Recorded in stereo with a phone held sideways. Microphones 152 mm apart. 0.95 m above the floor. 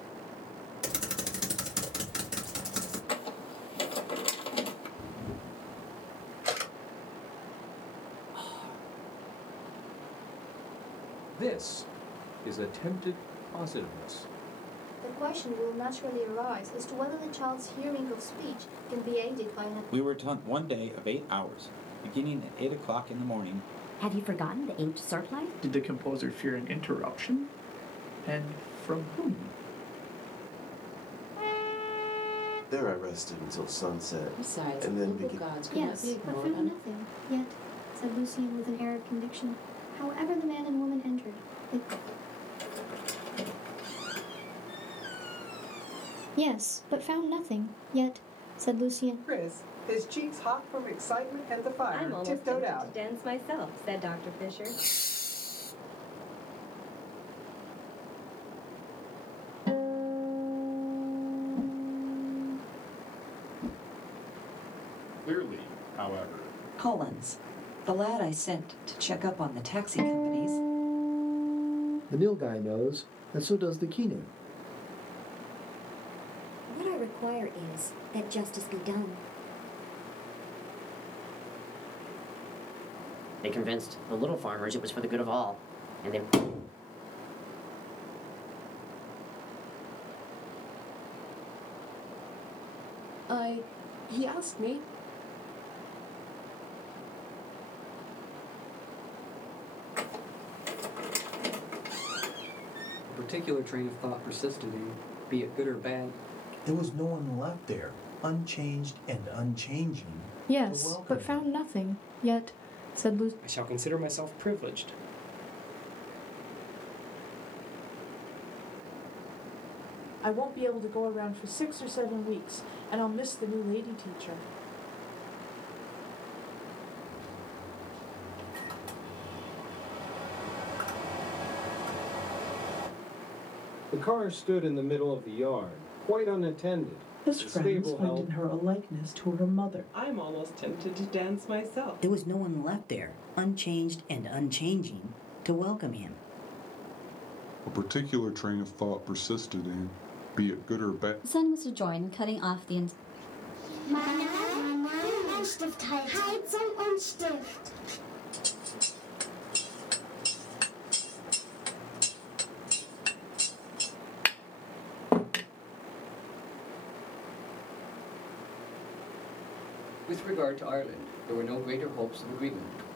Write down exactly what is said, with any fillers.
This is attempted positiveness. The question will naturally arise as to whether the child's hearing of speech can be aided by an... We were taught one day of eight hours, beginning at eight o'clock in the morning. Have you forgotten the eight surflight? Did the composer fear an interruption? And from whom? They're arrested until sunset. Besides, and then begin... gods could yes, not be ignored. But for nothing. Yet, said Lucien with an air of conviction, however the man and woman entered, they... Yes, but found nothing. Yet, said Lucien. Chris, his cheeks hot from excitement and the fire, I'm almost tiptoed out. To dance myself, said Doctor Fisher. Clearly, however. Collins, the lad I sent to check up on the taxi companies. The Nilgai knows, and so does the Keenan. What I require is that justice be done. They convinced the little farmers it was for the good of all, and then... I... he asked me. A particular train of thought persisted in, be it good or bad. There was no one left there, unchanged and unchanging. Yes, but found nothing. Yet, said Lucy, I shall consider myself privileged. I won't be able to go around for six or seven weeks, and I'll miss the new lady teacher. The car stood in the middle of the yard, quite unattended. His friends find in her a likeness to her mother. I'm almost tempted to dance myself. There was no one left there, unchanged and unchanging, to welcome him. A particular train of thought persisted in, be it good or bad. The sun was to join, cutting off the... Ins Stift Heizung und Stift. With regard to Ireland, there were no greater hopes of agreement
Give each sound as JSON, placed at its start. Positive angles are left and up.
{"t": 0.8, "sound": "typing on a keyboard", "side_deg": -5, "distance_m": 1.5}
{"t": 3.1, "sound": "a squeak", "side_deg": 35, "distance_m": 0.6}
{"t": 5.0, "sound": "a camera shutter", "side_deg": -15, "distance_m": 2.5}
{"t": 8.3, "sound": "whispering", "side_deg": -35, "distance_m": 0.8}
{"t": 11.3, "sound": "a man speaking", "side_deg": 20, "distance_m": 0.8}
{"t": 15.0, "sound": "a woman speaking", "side_deg": -15, "distance_m": 1.5}
{"t": 19.9, "sound": "a man speaking", "side_deg": -40, "distance_m": 0.7}
{"t": 24.0, "sound": "a woman speaking", "side_deg": 10, "distance_m": 0.6}
{"t": 25.6, "sound": "a man speaking", "side_deg": 0, "distance_m": 1.1}
{"t": 31.4, "sound": "a trumpet", "side_deg": 45, "distance_m": 0.7}
{"t": 32.7, "sound": "a man speaking", "side_deg": 25, "distance_m": 1.1}
{"t": 34.4, "sound": "a woman speaking", "side_deg": -35, "distance_m": 1.2}
{"t": 35.7, "sound": "a woman speaking", "side_deg": -10, "distance_m": 2.0}
{"t": 41.9, "sound": "a squeak", "side_deg": 15, "distance_m": 2.5}
{"t": 46.4, "sound": "a woman speaking", "side_deg": -45, "distance_m": 0.6}
{"t": 49.3, "sound": "a woman speaking", "side_deg": -15, "distance_m": 2.0}
{"t": 51.9, "sound": "a woman speaking", "side_deg": -10, "distance_m": 2.0}
{"t": 54.6, "sound": "laughter", "side_deg": 80, "distance_m": 0.8}
{"t": 59.7, "sound": "a guitar", "side_deg": -25, "distance_m": 1.9}
{"t": 61.5, "sound": "a whoosh", "side_deg": -30, "distance_m": 1.9}
{"t": 65.3, "sound": "a man speaking", "side_deg": 10, "distance_m": 1.3}
{"t": 66.8, "sound": "a woman speaking", "side_deg": -5, "distance_m": 1.9}
{"t": 70.0, "sound": "a guitar", "side_deg": -5, "distance_m": 1.2}
{"t": 72.1, "sound": "a man speaking", "side_deg": -10, "distance_m": 0.6}
{"t": 76.7, "sound": "a woman speaking", "side_deg": -60, "distance_m": 0.9}
{"t": 83.4, "sound": "a man speaking", "side_deg": -5, "distance_m": 0.8}
{"t": 86.3, "sound": "a thud", "side_deg": 0, "distance_m": 1.5}
{"t": 93.3, "sound": "a woman speaking", "side_deg": -30, "distance_m": 1.2}
{"t": 100.0, "sound": "a squeak", "side_deg": -15, "distance_m": 0.8}
{"t": 103.1, "sound": "a man speaking", "side_deg": -10, "distance_m": 1.1}
{"t": 106.7, "sound": "a man speaking", "side_deg": 20, "distance_m": 1.6}
{"t": 110.5, "sound": "a woman speaking", "side_deg": 10, "distance_m": 0.6}
{"t": 113.4, "sound": "a man speaking", "side_deg": -70, "distance_m": 0.7}
{"t": 120.2, "sound": "a woman speaking", "side_deg": 30, "distance_m": 1.0}
{"t": 127.1, "sound": "a microwave", "side_deg": -30, "distance_m": 1.3}
{"t": 133.9, "sound": "a man speaking", "side_deg": -5, "distance_m": 2.0}
{"t": 137.3, "sound": "a woman speaking", "side_deg": -10, "distance_m": 1.4}
{"t": 139.9, "sound": "a woman speaking", "side_deg": -35, "distance_m": 1.3}
{"t": 142.0, "sound": "a man speaking", "side_deg": 65, "distance_m": 0.6}
{"t": 147.7, "sound": "a man speaking", "side_deg": 25, "distance_m": 0.5}
{"t": 151.2, "sound": "a woman speaking", "side_deg": 30, "distance_m": 0.7}
{"t": 153.0, "sound": "a cupboard door", "side_deg": -25, "distance_m": 2.5}
{"t": 158.3, "sound": "scissors", "side_deg": 30, "distance_m": 1.5}
{"t": 164.2, "sound": "tapping", "side_deg": 10, "distance_m": 0.6}
{"t": 170.1, "sound": "a man speaking", "side_deg": 5, "distance_m": 1.9}